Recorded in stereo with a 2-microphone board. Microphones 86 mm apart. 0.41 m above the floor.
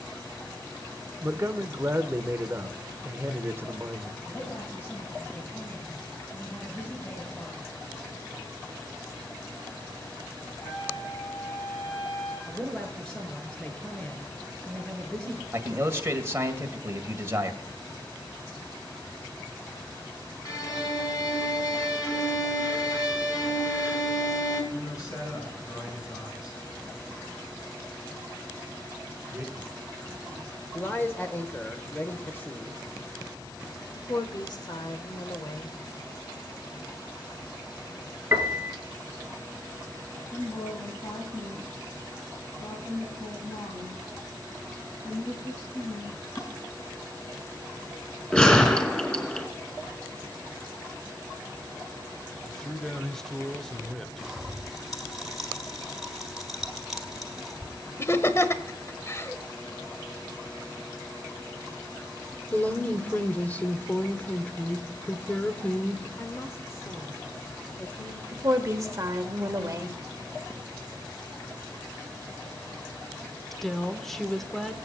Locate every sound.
1.2 s a man speaking: 30° right (ahead or behind), 0.9 m
4.2 s a man speaking: 30° left (ahead or behind), 8 m
10.6 s a trumpet: 50° left (ahead or behind), 9 m
12.5 s a man speaking: 10° left (ahead or behind), 6 m
15.5 s a man speaking: 30° right (ahead or behind), 1.7 m
20.4 s a violin: 45° left (ahead or behind), 3.5 m
24.7 s a man speaking: 50° left (ahead or behind), 4.5 m
29.3 s a man speaking: 20° right (ahead or behind), 1.7 m
30.7 s a man speaking: 25° left (ahead or behind), 1.4 m
34.0 s a woman speaking: 50° left (ahead or behind), 1.1 m
38.3 s a piano: 25° right (ahead or behind), 2 m
40.3 s a woman speaking: 40° left (ahead or behind), 2.5 m
46.4 s a splash: 45° left (ahead or behind), 3.5 m
48.3 s a gunshot: 10° left (ahead or behind), 3.5 m
52.5 s a man speaking: 5° left (ahead or behind), 0.8 m
54.2 s a pop: 5° right (ahead or behind), 1.8 m
58.0 s laughter: 30° left (ahead or behind), 1.4 m
62.5 s a woman speaking: 20° left (ahead or behind), 1.0 m
66.2 s a woman speaking: 30° left (ahead or behind), 1.3 m
68.3 s a woman speaking: 40° right (ahead or behind), 1.5 m
73.5 s a woman speaking: centre (ahead or behind), 1.2 m